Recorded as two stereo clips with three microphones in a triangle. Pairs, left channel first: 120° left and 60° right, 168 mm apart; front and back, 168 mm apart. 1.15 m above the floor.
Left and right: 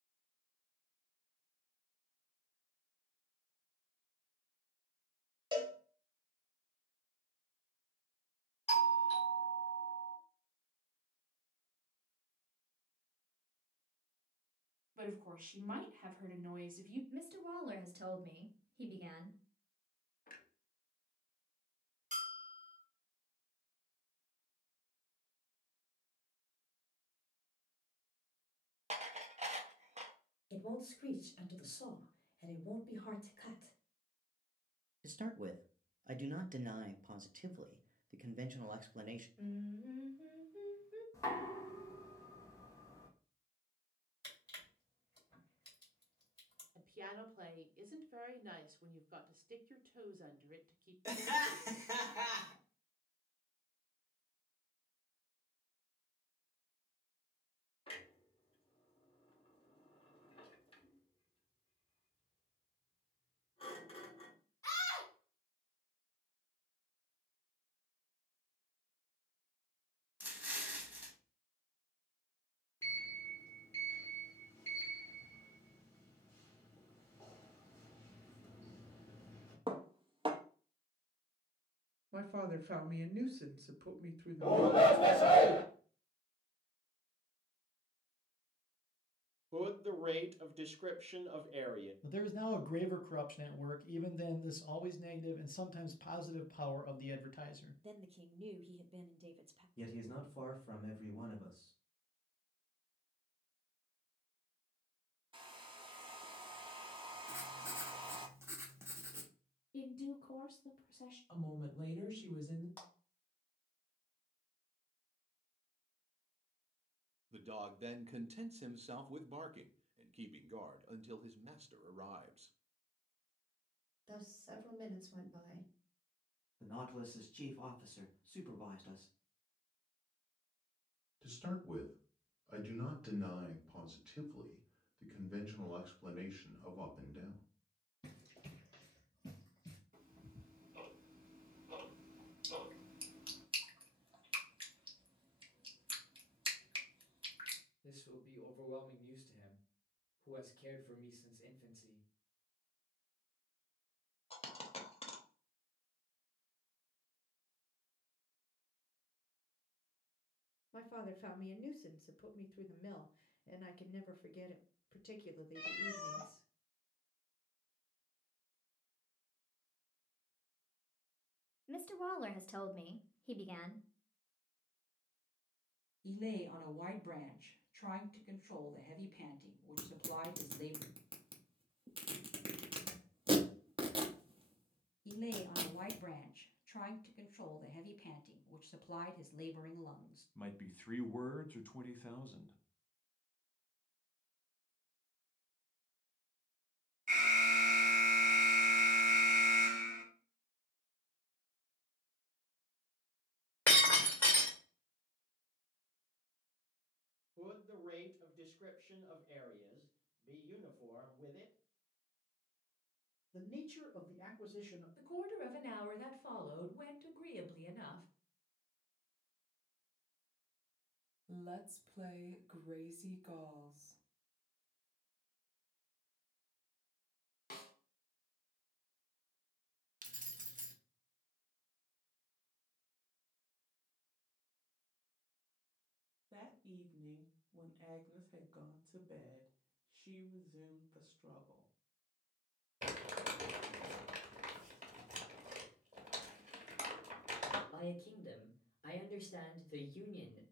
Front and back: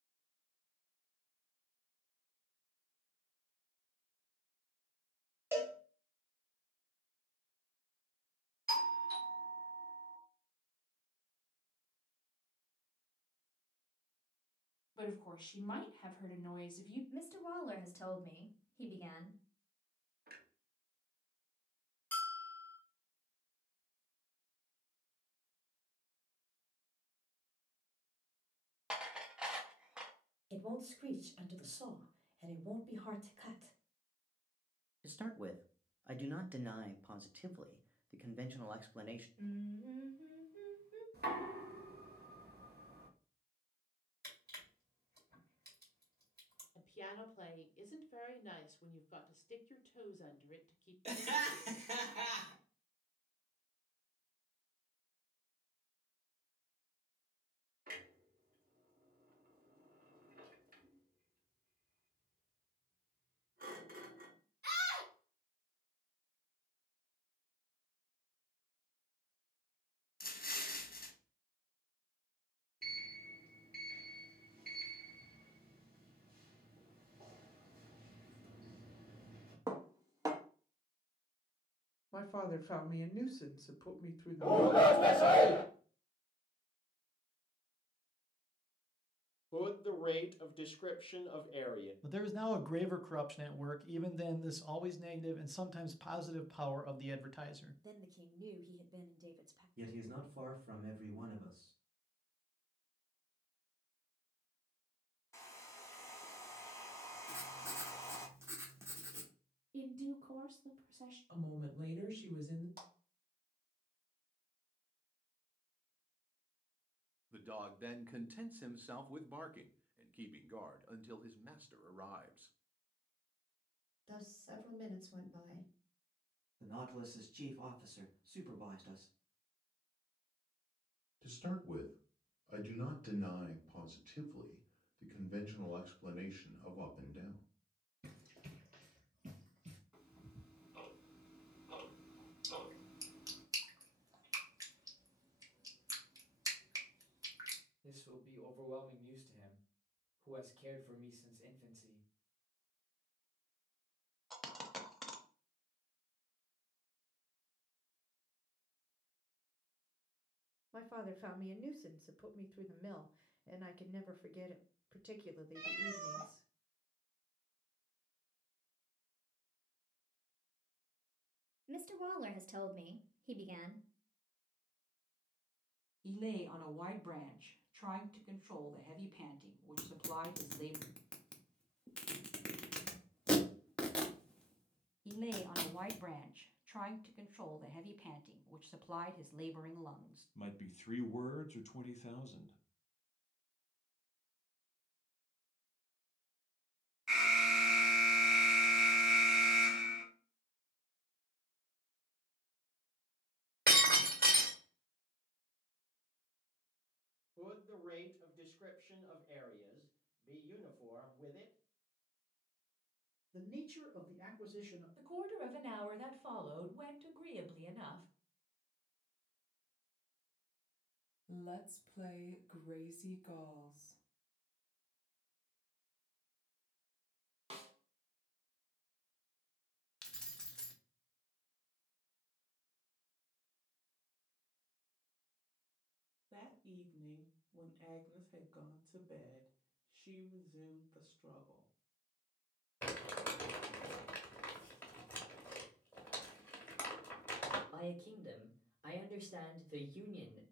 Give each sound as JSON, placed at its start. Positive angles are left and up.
{"t": 5.5, "sound": "a cowbell", "azimuth_deg": -110, "distance_m": 1.1}
{"t": 8.7, "sound": "a doorbell", "azimuth_deg": 170, "distance_m": 2.0}
{"t": 15.0, "sound": "a woman speaking", "azimuth_deg": -55, "distance_m": 1.0}
{"t": 17.1, "sound": "a woman speaking", "azimuth_deg": -75, "distance_m": 1.0}
{"t": 20.3, "sound": "a clunk", "azimuth_deg": 155, "distance_m": 0.6}
{"t": 22.1, "sound": "a bell", "azimuth_deg": -75, "distance_m": 0.8}
{"t": 28.9, "sound": "dishes clattering", "azimuth_deg": -95, "distance_m": 0.6}
{"t": 30.5, "sound": "a woman speaking", "azimuth_deg": 135, "distance_m": 1.4}
{"t": 35.0, "sound": "a man speaking", "azimuth_deg": -100, "distance_m": 0.6}
{"t": 39.4, "sound": "singing", "azimuth_deg": -145, "distance_m": 1.7}
{"t": 41.1, "sound": "knocking", "azimuth_deg": -165, "distance_m": 1.0}
{"t": 44.2, "sound": "crushing", "azimuth_deg": -175, "distance_m": 2.0}
{"t": 46.8, "sound": "a woman speaking", "azimuth_deg": -35, "distance_m": 0.7}
{"t": 51.0, "sound": "laughter", "azimuth_deg": -130, "distance_m": 1.6}
{"t": 57.9, "sound": "a clunk", "azimuth_deg": 170, "distance_m": 1.2}
{"t": 64.6, "sound": "a scream", "azimuth_deg": -165, "distance_m": 1.6}
{"t": 70.2, "sound": "an explosion", "azimuth_deg": 20, "distance_m": 0.6}
{"t": 72.8, "sound": "a sliding door", "azimuth_deg": -165, "distance_m": 1.4}
{"t": 79.7, "sound": "dishes clattering", "azimuth_deg": -115, "distance_m": 0.7}
{"t": 82.1, "sound": "a woman speaking", "azimuth_deg": -65, "distance_m": 0.8}
{"t": 84.4, "sound": "a shout", "azimuth_deg": 80, "distance_m": 0.6}
{"t": 89.5, "sound": "a man speaking", "azimuth_deg": -35, "distance_m": 0.5}
{"t": 92.0, "sound": "a man speaking", "azimuth_deg": 90, "distance_m": 0.7}
{"t": 97.8, "sound": "a woman speaking", "azimuth_deg": -115, "distance_m": 0.6}
{"t": 99.8, "sound": "a man speaking", "azimuth_deg": 175, "distance_m": 1.3}
{"t": 105.3, "sound": "a hair dryer", "azimuth_deg": -50, "distance_m": 0.6}
{"t": 107.3, "sound": "writing", "azimuth_deg": -120, "distance_m": 0.8}
{"t": 109.7, "sound": "a woman speaking", "azimuth_deg": 145, "distance_m": 0.7}
{"t": 111.3, "sound": "a woman speaking", "azimuth_deg": -175, "distance_m": 2.0}
{"t": 112.8, "sound": "a clap", "azimuth_deg": -160, "distance_m": 1.2}
{"t": 117.3, "sound": "a man speaking", "azimuth_deg": -105, "distance_m": 0.5}
{"t": 124.1, "sound": "a woman speaking", "azimuth_deg": -120, "distance_m": 1.7}
{"t": 126.6, "sound": "a man speaking", "azimuth_deg": -160, "distance_m": 1.3}
{"t": 131.2, "sound": "a man speaking", "azimuth_deg": -145, "distance_m": 1.6}
{"t": 138.0, "sound": "running footsteps", "azimuth_deg": -175, "distance_m": 2.5}
{"t": 139.9, "sound": "ticking", "azimuth_deg": -95, "distance_m": 1.6}
{"t": 142.4, "sound": "a splash", "azimuth_deg": -115, "distance_m": 1.0}
{"t": 147.8, "sound": "a man speaking", "azimuth_deg": 130, "distance_m": 1.1}
{"t": 154.3, "sound": "a dropped coin", "azimuth_deg": 90, "distance_m": 0.7}
{"t": 160.7, "sound": "a woman speaking", "azimuth_deg": 100, "distance_m": 0.6}
{"t": 165.6, "sound": "a cat meowing", "azimuth_deg": -115, "distance_m": 1.4}
{"t": 171.7, "sound": "a woman speaking", "azimuth_deg": -160, "distance_m": 0.6}
{"t": 176.0, "sound": "a woman speaking", "azimuth_deg": 120, "distance_m": 1.5}
{"t": 179.8, "sound": "tearing paper", "azimuth_deg": -80, "distance_m": 0.6}
{"t": 185.1, "sound": "a woman speaking", "azimuth_deg": 100, "distance_m": 0.8}
{"t": 190.3, "sound": "a man speaking", "azimuth_deg": 40, "distance_m": 0.6}
{"t": 197.1, "sound": "an alarm", "azimuth_deg": -90, "distance_m": 0.9}
{"t": 203.7, "sound": "breaking glass", "azimuth_deg": -160, "distance_m": 1.8}
{"t": 207.4, "sound": "a man speaking", "azimuth_deg": -110, "distance_m": 1.2}
{"t": 213.3, "sound": "a man speaking", "azimuth_deg": 170, "distance_m": 1.5}
{"t": 215.0, "sound": "a woman speaking", "azimuth_deg": 130, "distance_m": 1.1}
{"t": 221.3, "sound": "a woman speaking", "azimuth_deg": -25, "distance_m": 1.0}
{"t": 227.5, "sound": "a snare drum", "azimuth_deg": 130, "distance_m": 0.9}
{"t": 230.0, "sound": "keys jangling", "azimuth_deg": -85, "distance_m": 0.6}
{"t": 236.3, "sound": "a woman speaking", "azimuth_deg": -120, "distance_m": 1.0}
{"t": 242.8, "sound": "crumpling", "azimuth_deg": -75, "distance_m": 1.1}
{"t": 247.7, "sound": "a man speaking", "azimuth_deg": 150, "distance_m": 1.5}